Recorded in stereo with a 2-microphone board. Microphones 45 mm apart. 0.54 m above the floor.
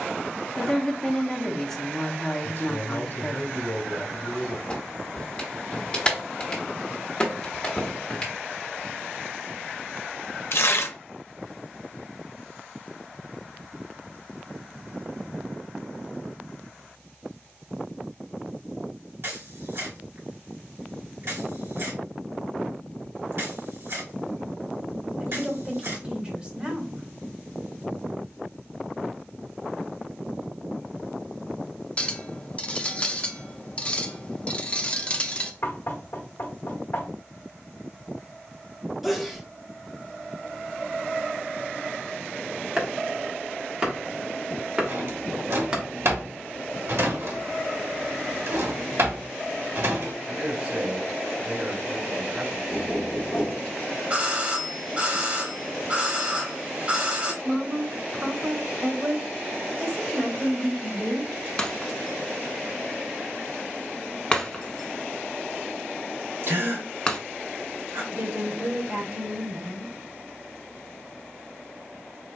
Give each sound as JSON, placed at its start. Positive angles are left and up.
{"t": 0.6, "sound": "a woman speaking", "side_deg": 15, "distance_m": 0.8}
{"t": 2.4, "sound": "a man speaking", "side_deg": 50, "distance_m": 1.1}
{"t": 4.7, "sound": "a clap", "side_deg": 20, "distance_m": 1.4}
{"t": 10.5, "sound": "tearing paper", "side_deg": 60, "distance_m": 0.5}
{"t": 19.2, "sound": "a camera shutter", "side_deg": -55, "distance_m": 2.0}
{"t": 25.2, "sound": "a woman speaking", "side_deg": -20, "distance_m": 1.7}
{"t": 32.0, "sound": "a clink", "side_deg": 25, "distance_m": 0.6}
{"t": 35.6, "sound": "knocking", "side_deg": 60, "distance_m": 1.0}
{"t": 39.0, "sound": "a sneeze", "side_deg": 0, "distance_m": 1.0}
{"t": 42.8, "sound": "chopping", "side_deg": -20, "distance_m": 1.4}
{"t": 44.9, "sound": "a drawer", "side_deg": -60, "distance_m": 1.2}
{"t": 50.3, "sound": "a man speaking", "side_deg": -30, "distance_m": 1.9}
{"t": 52.7, "sound": "knocking", "side_deg": 30, "distance_m": 0.9}
{"t": 54.1, "sound": "a doorbell", "side_deg": -30, "distance_m": 1.2}
{"t": 57.4, "sound": "a woman speaking", "side_deg": -40, "distance_m": 1.9}
{"t": 61.6, "sound": "breaking glass", "side_deg": 20, "distance_m": 0.8}
{"t": 66.4, "sound": "a gasp", "side_deg": -60, "distance_m": 2.0}
{"t": 68.1, "sound": "a woman speaking", "side_deg": -60, "distance_m": 2.5}